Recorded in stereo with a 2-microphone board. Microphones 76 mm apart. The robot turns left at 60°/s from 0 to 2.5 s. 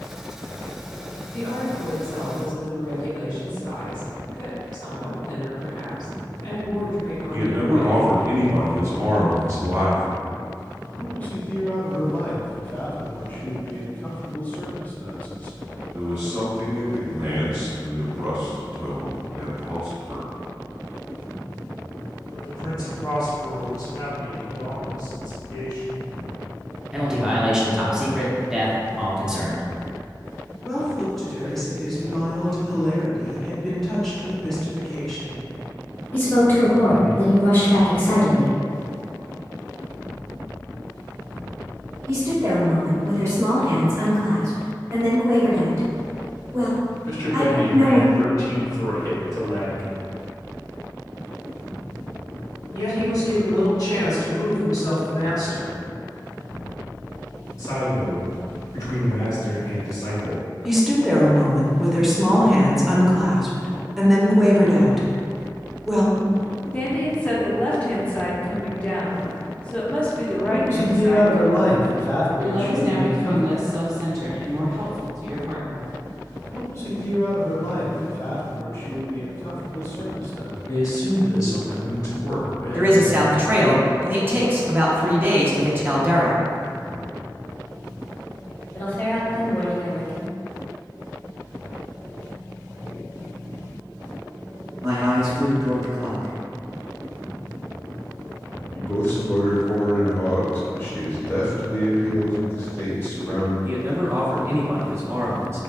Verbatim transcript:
The article itself is in the regulation size, cut somewhat thinner perhaps, and bordering. He had never offered anyone his arm in his life. Who was the dear out of her life, Fatima, when she would be in comfortable circumstances? There was something in the glance in the brusque tone that repulsed her. The Prince of Prospero was happy and gone since creation. Penalty violation, top secret, death, all concerned. Ralph looked at her as if his mild hilarity had been touched with mystification. He spoke to a board, then rushed back excitedly. He stood there a moment with her small hands unclasped, and then quavered out. Well, Mister I don't know. ran thirteen for a hit to leg. Yet he was given little chance to prove himself the master. Silent between the master and disciple. He stood there a moment with her small hands unclasped, and then quavered out. Well, Band-Aid said the left-hand side coming down, so it must be the right-hand side. You're out of her life, Fatima. Your legs now become less self-centered and more helpful to your partner. So you're out of her life, Fatima, she would be in comfortable circumstances. They assume this will come to work. There is a south trail, but it takes about three days to get to Eldara. It'll fare out then, what do you reckon? My eyes flew toward the clock. Both sputtered horn and hogs. She is deaf to the appeals of the state surrounding. He had never offered anyone his arms.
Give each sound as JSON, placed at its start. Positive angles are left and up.
{"t": 1.3, "sound": "a woman speaking", "azimuth_deg": 155, "distance_m": 1.8}
{"t": 7.3, "sound": "a man speaking", "side_deg": -40, "distance_m": 1.0}
{"t": 11.0, "sound": "a man speaking", "side_deg": 20, "distance_m": 0.6}
{"t": 15.9, "sound": "a man speaking", "side_deg": -25, "distance_m": 0.9}
{"t": 22.3, "sound": "a man speaking", "side_deg": 60, "distance_m": 1.8}
{"t": 26.9, "sound": "a man speaking", "side_deg": -10, "distance_m": 0.6}
{"t": 30.6, "sound": "a woman speaking", "side_deg": 5, "distance_m": 1.3}
{"t": 36.1, "sound": "a woman speaking", "side_deg": 30, "distance_m": 1.4}
{"t": 42.1, "sound": "a woman speaking", "side_deg": -40, "distance_m": 1.2}
{"t": 47.0, "sound": "a man speaking", "side_deg": 55, "distance_m": 1.7}
{"t": 52.7, "sound": "a woman speaking", "side_deg": 55, "distance_m": 1.7}
{"t": 57.6, "sound": "a man speaking", "side_deg": 55, "distance_m": 1.6}
{"t": 60.6, "sound": "a woman speaking", "side_deg": -5, "distance_m": 0.7}
{"t": 66.7, "sound": "a woman speaking", "side_deg": 15, "distance_m": 0.7}
{"t": 70.5, "sound": "a man speaking", "side_deg": 30, "distance_m": 0.9}
{"t": 72.4, "sound": "a woman speaking", "side_deg": -50, "distance_m": 1.0}
{"t": 76.5, "sound": "a man speaking", "side_deg": 40, "distance_m": 1.0}
{"t": 80.7, "sound": "a man speaking", "side_deg": 55, "distance_m": 1.9}
{"t": 82.7, "sound": "a man speaking", "side_deg": -25, "distance_m": 0.7}
{"t": 88.7, "sound": "a woman speaking", "side_deg": 25, "distance_m": 0.7}
{"t": 94.8, "sound": "a man speaking", "side_deg": -40, "distance_m": 0.9}
{"t": 98.8, "sound": "a man speaking", "side_deg": 35, "distance_m": 0.8}
{"t": 103.6, "sound": "a man speaking", "side_deg": -35, "distance_m": 0.9}